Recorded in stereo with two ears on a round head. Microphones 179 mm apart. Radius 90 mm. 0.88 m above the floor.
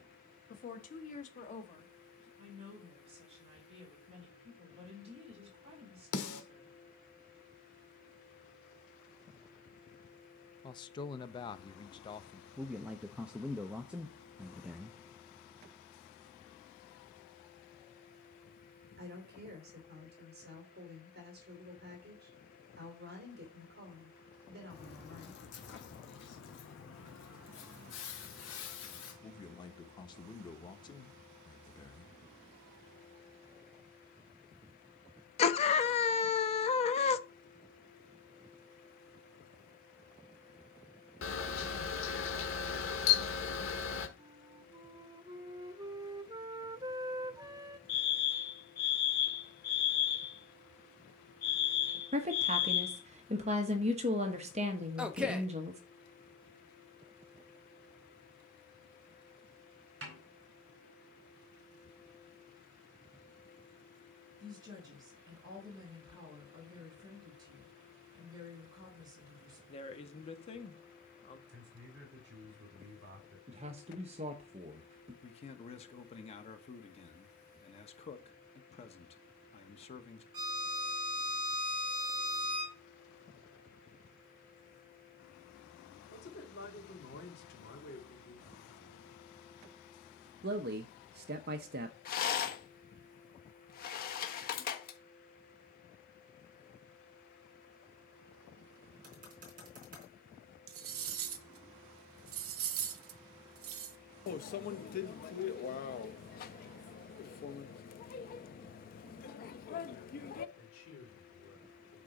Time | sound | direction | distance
0.5 | a woman speaking | 45° left (ahead or behind) | 1.2 m
2.4 | a woman speaking | 30° right (ahead or behind) | 4 m
6.1 | a snare drum | 80° left | 1.6 m
10.6 | a man speaking | 20° left (ahead or behind) | 0.5 m
12.6 | a man speaking | 5° right (ahead or behind) | 0.5 m
19.0 | a woman speaking | 50° right (ahead or behind) | 2.5 m
24.7 | footsteps | 50° left (ahead or behind) | 1.8 m
29.2 | a man speaking | 25° left (ahead or behind) | 1.1 m
35.4 | a scream | 30° left (ahead or behind) | 0.7 m
41.2 | a camera shutter | 75° left (ahead or behind) | 1.4 m
44.2 | a flute | 20° right (ahead or behind) | 0.7 m
47.9 | a fire alarm | 55° left (ahead or behind) | 3.5 m
52.1 | a woman speaking | 35° right (ahead or behind) | 1.2 m
55.0 | a man speaking | 5° right (ahead or behind) | 1.0 m
60.0 | a snare drum | 65° right (ahead or behind) | 3.5 m
64.4 | a woman speaking | 20° right (ahead or behind) | 5 m
69.7 | a woman speaking | 30° left (ahead or behind) | 1.1 m
71.5 | a man speaking | 55° right (ahead or behind) | 3.5 m
73.5 | a man speaking | 30° right (ahead or behind) | 0.8 m
75.2 | a man speaking | 30° left (ahead or behind) | 1.1 m
80.3 | a violin | 25° right (ahead or behind) | 5 m
86.1 | a man speaking | 55° left (ahead or behind) | 2 m
90.4 | a man speaking | 55° right (ahead or behind) | 0.6 m
92.0 | a rattle | 50° left (ahead or behind) | 1.3 m
99.0 | typing on a keyboard | 40° right (ahead or behind) | 4 m
100.7 | cutlery clinking | 80° right | 0.7 m
104.3 | a microwave | 45° left (ahead or behind) | 0.6 m
110.6 | a man speaking | 75° left (ahead or behind) | 3 m